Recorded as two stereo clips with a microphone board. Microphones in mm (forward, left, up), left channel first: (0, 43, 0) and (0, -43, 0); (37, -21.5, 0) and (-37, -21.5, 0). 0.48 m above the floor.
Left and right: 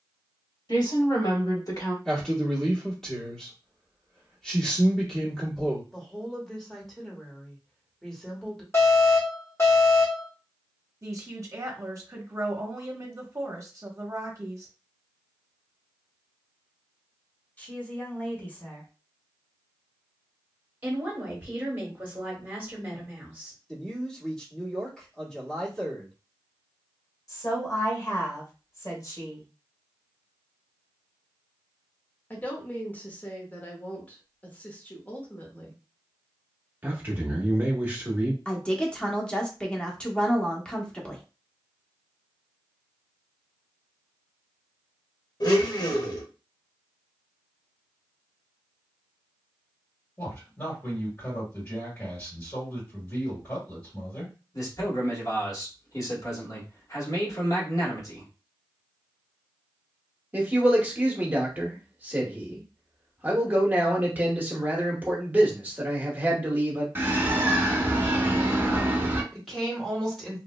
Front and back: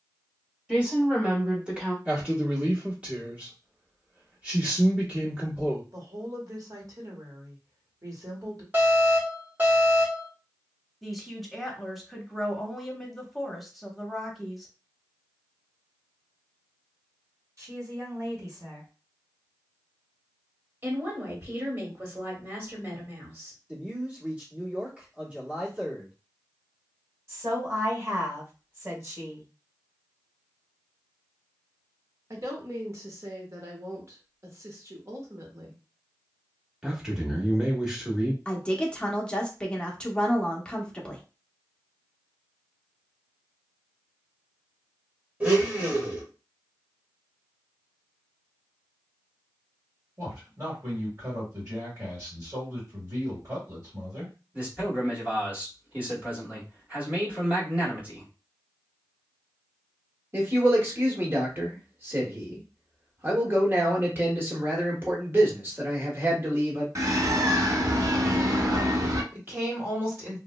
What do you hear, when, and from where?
0.7 s a woman speaking: 105° left, 2.0 m; by 1.9 s 110° left, 1.1 m
2.0 s a man speaking: 160° left, 1.3 m
5.9 s a woman speaking: 175° left, 1.1 m
8.7 s an alarm: 130° left, 1.4 m
11.0 s a woman speaking: 90° right, 0.9 m
17.6 s a woman speaking: 155° left, 1.5 m
20.8 s a woman speaking: 145° right, 1.3 m
23.7 s a man speaking: 160° left, 1.3 m
27.3 s a woman speaking: 135° left, 1.6 m
32.3 s a woman speaking: 155° left, 1.0 m
36.8 s a man speaking: 110° right, 0.9 m
38.5 s a woman speaking: 40° left, 0.7 m
45.4 s a blender: 115° left, 1.1 m
50.2 s a man speaking: 135° left, 1.8 m
54.5 s a man speaking: 120° left, 1.5 m
60.3 s a man speaking: 150° right, 1.1 m
67.0 s a bird: 150° right, 0.6 m
69.3 s a woman speaking: 175° left, 1.4 m